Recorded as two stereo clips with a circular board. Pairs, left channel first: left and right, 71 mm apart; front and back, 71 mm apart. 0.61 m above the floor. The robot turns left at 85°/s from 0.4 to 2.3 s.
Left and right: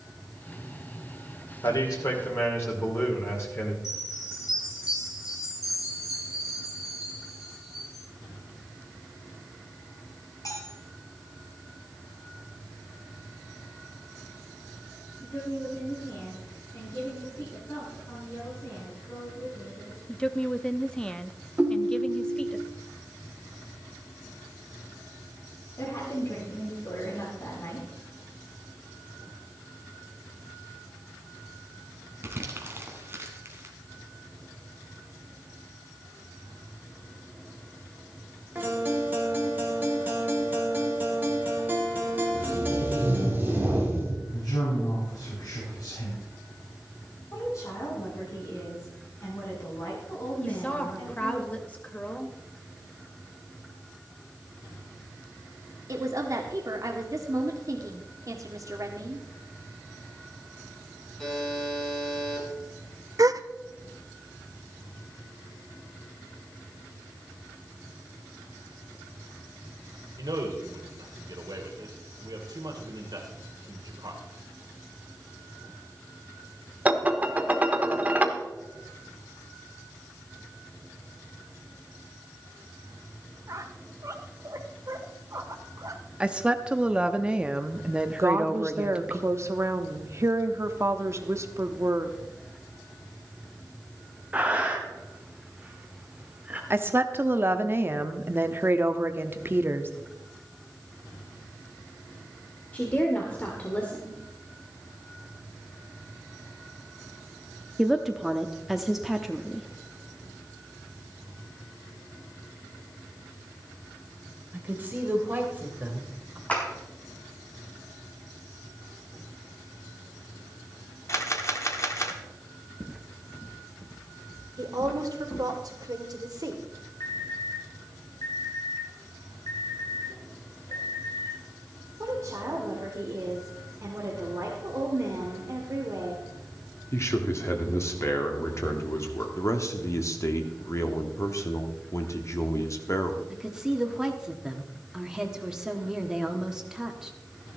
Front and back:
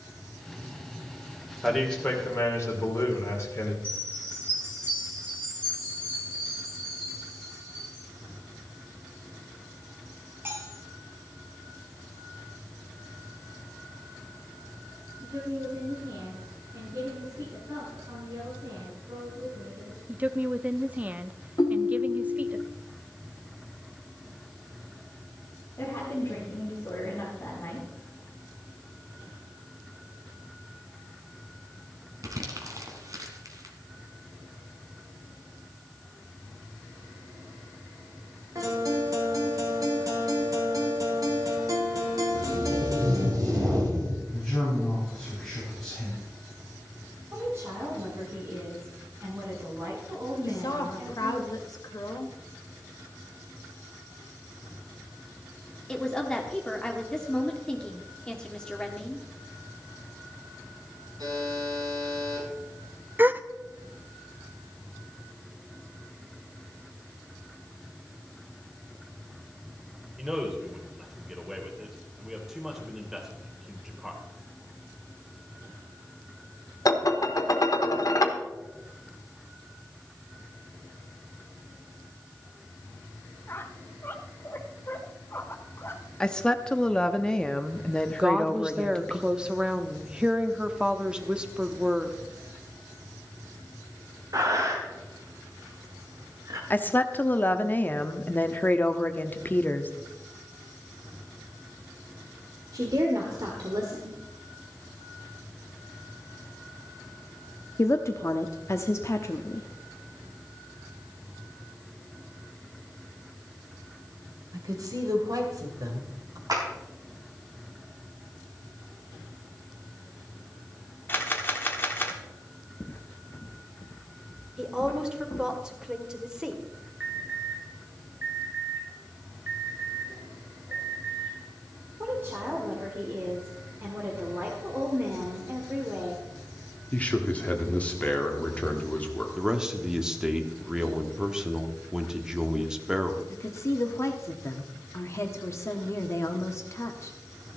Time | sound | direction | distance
1.6 | a man speaking | 100° left | 2 m
3.8 | a chime | 120° left | 7.5 m
10.4 | cutlery clinking | 120° left | 3 m
15.2 | a woman speaking | 135° left | 7 m
20.1 | a woman speaking | 150° left | 0.6 m
21.6 | a ringtone | 20° right | 1.3 m
25.8 | a woman speaking | 55° left | 5 m
32.2 | crumpling | 145° right | 1.8 m
38.5 | a guitar | 150° right | 2.5 m
42.3 | tape being pulled | 155° right | 4 m
44.3 | a man speaking | 85° left | 4.5 m
47.3 | a woman speaking | 130° left | 6.5 m
50.4 | a woman speaking | 20° left | 1.9 m
55.9 | a woman speaking | 75° right | 1.3 m
61.2 | a buzzer | 170° left | 6 m
63.2 | a gasp | 120° right | 0.5 m
70.2 | a man speaking | 95° right | 1.9 m
76.8 | dishes clattering | 25° right | 1.2 m
83.5 | a squeak | 55° right | 1.3 m
86.2 | a woman speaking | 55° right | 0.6 m
88.2 | a woman speaking | 110° right | 0.9 m
94.3 | breathing | 160° right | 1.7 m
96.7 | a woman speaking | 50° right | 0.8 m
102.7 | a woman speaking | 155° left | 1.6 m
107.8 | a woman speaking | 5° right | 0.7 m
114.5 | a woman speaking | 155° right | 2.5 m
116.5 | a clap | 155° left | 4.5 m
121.1 | a camera shutter | 55° left | 1.1 m
122.8 | footsteps | 45° right | 0.6 m
124.6 | a woman speaking | 100° right | 1.7 m
127.0 | an alarm | 115° left | 5.5 m
132.0 | a woman speaking | 130° right | 2 m
136.9 | a man speaking | 60° left | 1.6 m
139.4 | a man speaking | 100° left | 1.2 m
143.3 | a woman speaking | 15° right | 1.2 m